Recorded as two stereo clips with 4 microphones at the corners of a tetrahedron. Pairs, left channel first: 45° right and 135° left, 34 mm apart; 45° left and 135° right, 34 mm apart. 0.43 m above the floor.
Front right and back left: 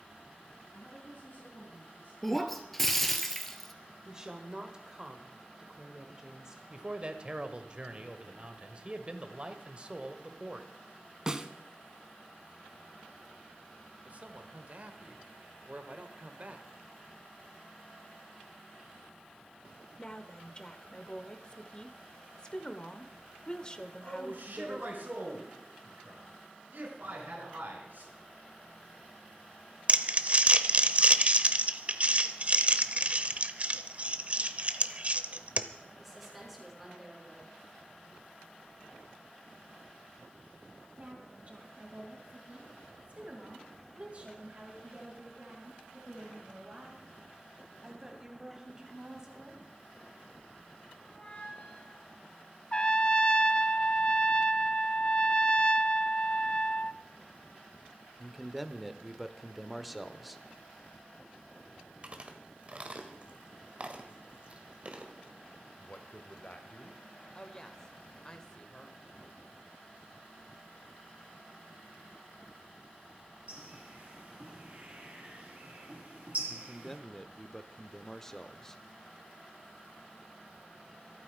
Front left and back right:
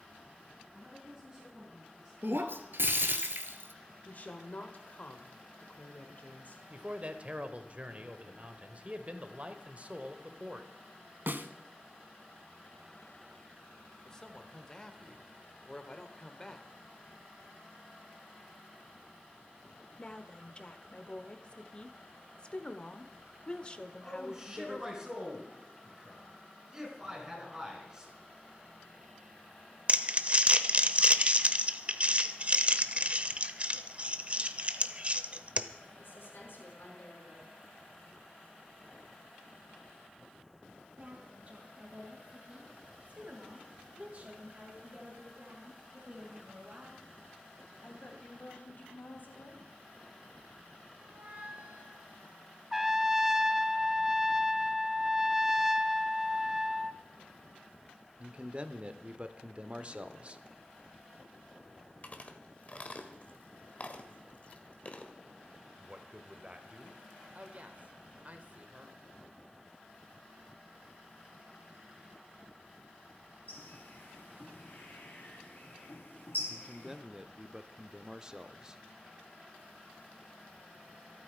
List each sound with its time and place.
0.7 s a woman speaking: 70° right, 6 m
2.2 s breaking glass: 130° right, 1.4 m
4.0 s a woman speaking: 70° left, 1.5 m
6.7 s a man speaking: 175° right, 1.4 m
11.3 s a snare drum: 155° right, 0.9 m
14.1 s a man speaking: 115° left, 1.5 m
20.0 s a woman speaking: 5° left, 1.1 m
24.0 s a man speaking: 155° left, 4.5 m
29.9 s crumpling: straight behind, 0.8 m
36.0 s a woman speaking: 50° left, 5.5 m
41.0 s a woman speaking: straight behind, 3 m
47.8 s a woman speaking: 65° left, 3.5 m
51.0 s a squeak: 90° right, 9 m
52.7 s a trumpet: 60° right, 0.6 m
58.2 s a man speaking: 140° right, 1.0 m
62.0 s chewing: 90° left, 1.6 m
65.8 s a man speaking: 80° right, 1.5 m
67.3 s a woman speaking: 110° right, 1.6 m
73.5 s a bird: 85° left, 4.5 m
76.5 s a man speaking: 100° right, 0.8 m